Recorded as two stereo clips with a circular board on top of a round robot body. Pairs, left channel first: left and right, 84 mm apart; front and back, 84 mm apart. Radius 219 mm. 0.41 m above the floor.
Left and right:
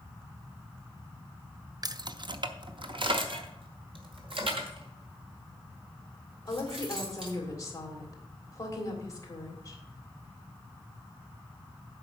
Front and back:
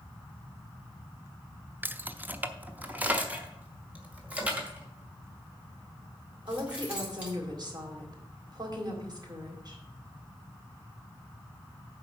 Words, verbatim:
Alexei Alexandrovich sighed, plucking up his courage.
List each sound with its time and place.
1.8 s keys jangling: 120° right, 0.7 m; by 7.4 s 105° right, 4 m
6.5 s a woman speaking: 140° left, 3 m